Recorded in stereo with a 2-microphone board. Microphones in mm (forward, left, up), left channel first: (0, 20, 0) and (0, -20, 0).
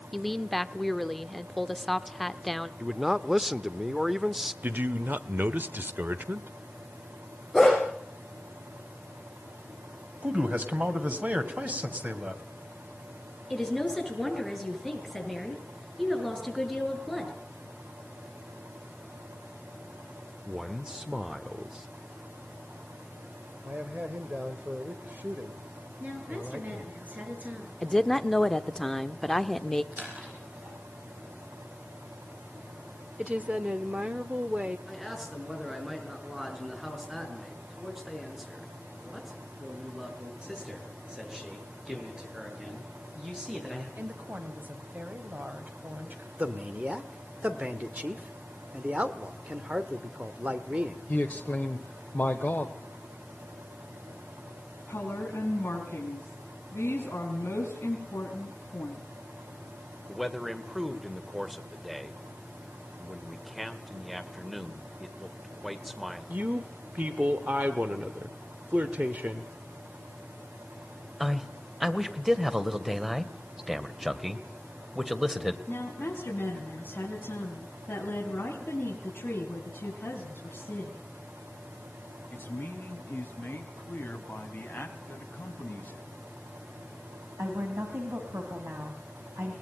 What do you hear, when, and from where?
0.1 s a woman speaking: 5° left (ahead or behind), 0.9 m
2.8 s a man speaking: 5° right (ahead or behind), 0.9 m
4.6 s a man speaking: 50° right (ahead or behind), 1.1 m
7.5 s a dog barking: 5° right (ahead or behind), 9.5 m
10.2 s a man speaking: 40° right (ahead or behind), 2.5 m
13.5 s a woman speaking: 5° left (ahead or behind), 7 m
20.4 s a man speaking: 20° right (ahead or behind), 1.2 m
23.6 s a man speaking: 45° right (ahead or behind), 1.6 m
26.0 s a woman speaking: 45° right (ahead or behind), 7.5 m
27.8 s a woman speaking: 15° left (ahead or behind), 0.7 m
29.9 s a splash: 40° right (ahead or behind), 8.5 m
33.2 s a woman speaking: 35° right (ahead or behind), 1.0 m
34.9 s a man speaking: 10° right (ahead or behind), 6 m
40.4 s a man speaking: 20° right (ahead or behind), 9 m
44.0 s a woman speaking: 50° right (ahead or behind), 3 m
46.4 s a man speaking: 35° right (ahead or behind), 1.7 m
51.1 s a man speaking: 50° left (ahead or behind), 1.4 m
54.9 s a woman speaking: 65° left (ahead or behind), 5 m
60.1 s a man speaking: 10° right (ahead or behind), 2.0 m
66.3 s a man speaking: 40° right (ahead or behind), 1.4 m
71.2 s a man speaking: 15° right (ahead or behind), 1.6 m
75.7 s a woman speaking: 55° left (ahead or behind), 4 m
82.3 s a man speaking: 50° left (ahead or behind), 4 m
87.4 s a woman speaking: 70° right (ahead or behind), 3.5 m